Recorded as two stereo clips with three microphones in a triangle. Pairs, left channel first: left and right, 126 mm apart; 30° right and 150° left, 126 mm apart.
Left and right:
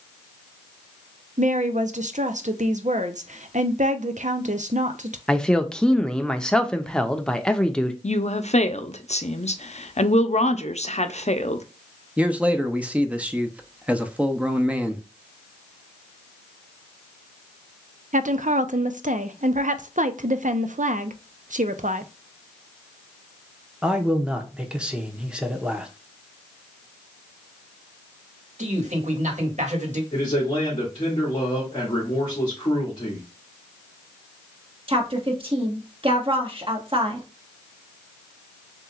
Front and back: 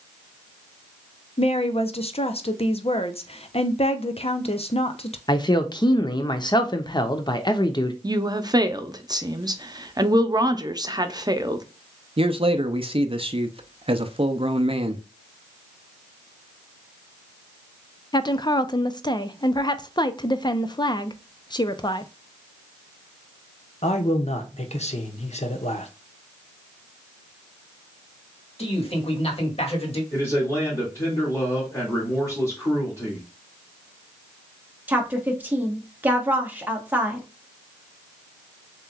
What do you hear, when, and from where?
1.4 s a woman speaking: 70° right, 0.7 m
5.3 s a man speaking: 10° left, 0.7 m
8.0 s a woman speaking: 100° left, 0.6 m
12.2 s a man speaking: 170° right, 0.5 m
18.1 s a woman speaking: 85° right, 0.6 m
23.8 s a man speaking: 10° right, 1.0 m
28.6 s a man speaking: 70° right, 1.7 m
30.1 s a man speaking: 35° left, 2 m
34.9 s a woman speaking: 135° right, 1.4 m